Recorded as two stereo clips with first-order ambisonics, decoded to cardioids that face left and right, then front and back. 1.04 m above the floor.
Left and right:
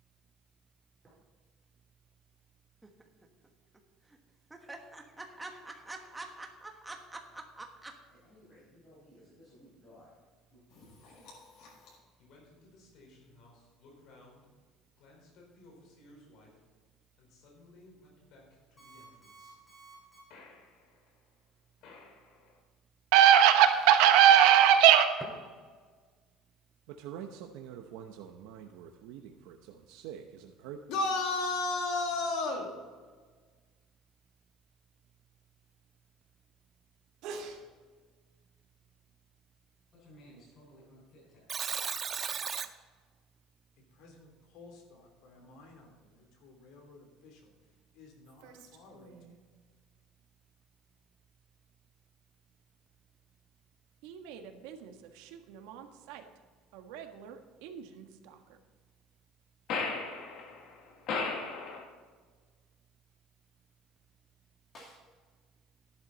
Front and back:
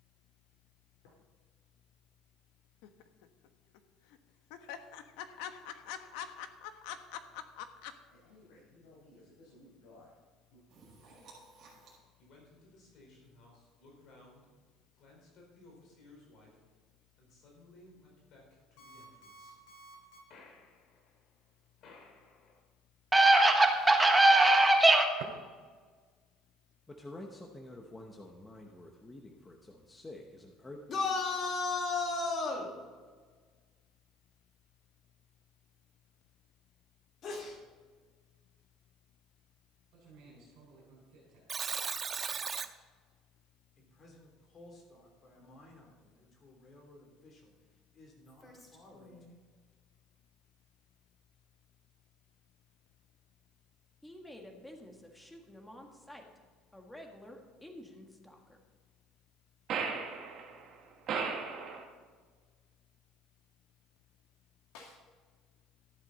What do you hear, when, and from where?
1.0 s tapping: 10° right, 6.5 m
2.8 s laughter: 5° right, 1.3 m
8.1 s a man speaking: 30° left, 5 m
10.7 s chewing: 120° left, 5.5 m
12.2 s a man speaking: 50° left, 4.5 m
18.8 s an alarm clock: 10° left, 5.5 m
20.3 s a gunshot: 50° left, 2.5 m
23.1 s a scream: 100° right, 1.3 m
25.2 s tapping: 175° left, 1.9 m
26.9 s a man speaking: 80° right, 0.9 m
30.9 s a shout: 60° left, 2.5 m
37.2 s a sneeze: 55° right, 2.5 m
39.9 s a man speaking: 150° left, 4.5 m
41.5 s a buzzer: 135° right, 0.5 m
43.8 s a man speaking: 65° left, 3 m
48.2 s a woman speaking: 80° right, 3 m
54.0 s a woman speaking: 85° right, 1.5 m
59.7 s a gunshot: 130° left, 1.8 m
64.8 s a snare drum: 25° left, 2.5 m